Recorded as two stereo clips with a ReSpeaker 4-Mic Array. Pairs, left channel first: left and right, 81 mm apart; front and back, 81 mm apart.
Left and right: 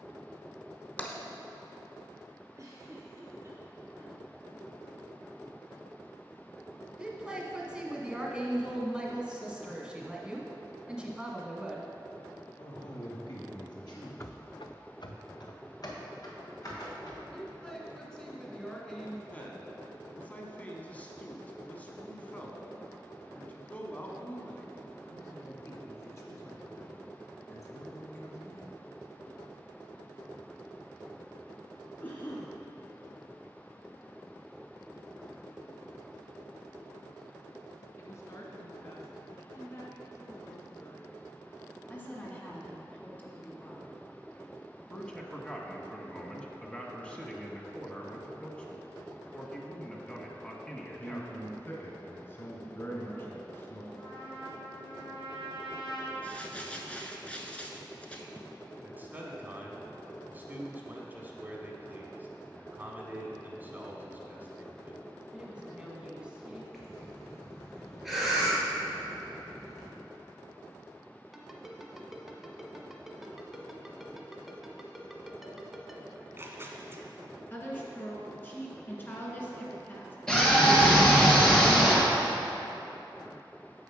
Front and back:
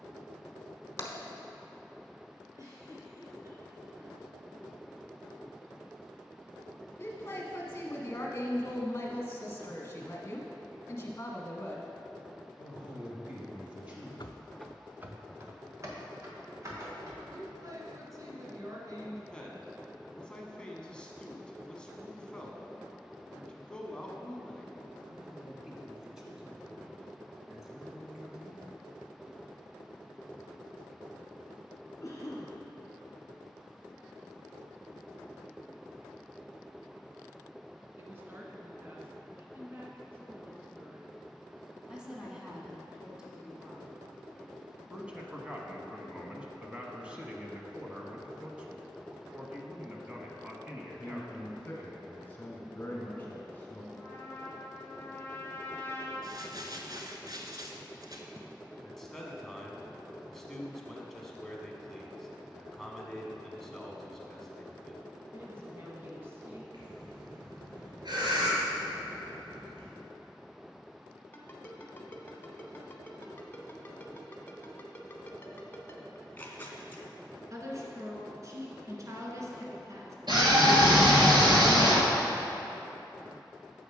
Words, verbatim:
You'd play footsie with the Archangel Michael's sister if she'd let you. And she probably would. What would be the truth? You'd play footsie with the Archangel and if I paid to stoop to this old fellow and to go out moving. What would be the truth? I said I had. Bruce had forgotten for the moment about her sitting in the corner with the bookstore, or he wouldn't have done it on any account. Mm-hmm. It sounds very much like a smoke. At study time, the students went just where they pleased, accommodated themselves as best they could. It was really sweet. Others were cheap and childish epithets.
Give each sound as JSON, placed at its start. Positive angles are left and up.
{"t": 1.0, "sound": "tapping", "azimuth_deg": 35, "distance_m": 1.1}
{"t": 2.5, "sound": "a giggle", "azimuth_deg": -135, "distance_m": 2.0}
{"t": 7.0, "sound": "a woman speaking", "azimuth_deg": -20, "distance_m": 1.3}
{"t": 12.6, "sound": "a man speaking", "azimuth_deg": 110, "distance_m": 2.5}
{"t": 14.2, "sound": "running footsteps", "azimuth_deg": 30, "distance_m": 0.6}
{"t": 17.3, "sound": "a woman speaking", "azimuth_deg": 170, "distance_m": 1.9}
{"t": 19.3, "sound": "a man speaking", "azimuth_deg": 60, "distance_m": 1.0}
{"t": 25.1, "sound": "a man speaking", "azimuth_deg": 105, "distance_m": 1.6}
{"t": 32.0, "sound": "a cough", "azimuth_deg": 45, "distance_m": 1.7}
{"t": 38.0, "sound": "a woman speaking", "azimuth_deg": 130, "distance_m": 1.5}
{"t": 41.9, "sound": "a woman speaking", "azimuth_deg": 115, "distance_m": 1.5}
{"t": 44.9, "sound": "a man speaking", "azimuth_deg": 135, "distance_m": 1.1}
{"t": 50.9, "sound": "a man speaking", "azimuth_deg": 55, "distance_m": 1.8}
{"t": 53.9, "sound": "a trumpet", "azimuth_deg": 65, "distance_m": 3.0}
{"t": 56.2, "sound": "crumpling", "azimuth_deg": 160, "distance_m": 0.9}
{"t": 58.8, "sound": "a man speaking", "azimuth_deg": -75, "distance_m": 1.2}
{"t": 65.3, "sound": "a woman speaking", "azimuth_deg": -160, "distance_m": 1.5}
{"t": 66.7, "sound": "breathing", "azimuth_deg": 180, "distance_m": 2.0}
{"t": 71.3, "sound": "a ringtone", "azimuth_deg": -10, "distance_m": 1.1}
{"t": 76.2, "sound": "tearing paper", "azimuth_deg": -55, "distance_m": 1.1}
{"t": 77.5, "sound": "a woman speaking", "azimuth_deg": 150, "distance_m": 1.9}
{"t": 80.3, "sound": "a scream", "azimuth_deg": 170, "distance_m": 3.0}